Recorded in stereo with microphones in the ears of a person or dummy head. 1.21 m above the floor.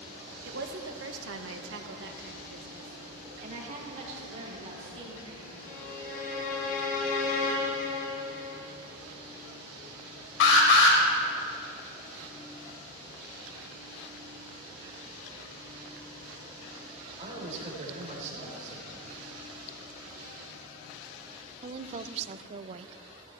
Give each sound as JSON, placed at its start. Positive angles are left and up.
{"t": 0.5, "sound": "a woman speaking", "side_deg": -55, "distance_m": 1.5}
{"t": 5.6, "sound": "a violin", "side_deg": 50, "distance_m": 3.0}
{"t": 10.4, "sound": "an alarm", "side_deg": 75, "distance_m": 3.5}
{"t": 17.2, "sound": "a man speaking", "side_deg": -45, "distance_m": 3.5}
{"t": 21.6, "sound": "a woman speaking", "side_deg": -35, "distance_m": 0.5}